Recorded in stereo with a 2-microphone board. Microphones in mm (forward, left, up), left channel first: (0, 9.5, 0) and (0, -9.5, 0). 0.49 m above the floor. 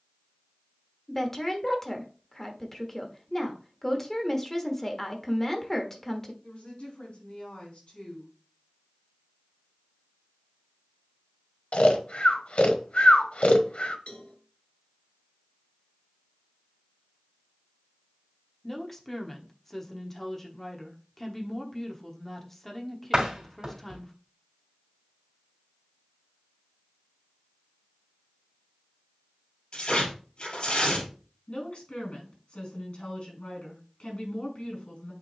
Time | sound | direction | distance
1.1 | a woman speaking | 15° left (ahead or behind) | 1.3 m
6.4 | a woman speaking | 70° left (ahead or behind) | 4.5 m
11.7 | snoring | 85° left | 0.9 m
14.1 | a cowbell | 75° left (ahead or behind) | 2 m
18.6 | a woman speaking | 15° left (ahead or behind) | 1.1 m
23.1 | a door slam | 35° right (ahead or behind) | 2.5 m
29.7 | tearing paper | 55° left (ahead or behind) | 4.5 m
31.5 | a woman speaking | 75° left (ahead or behind) | 4.5 m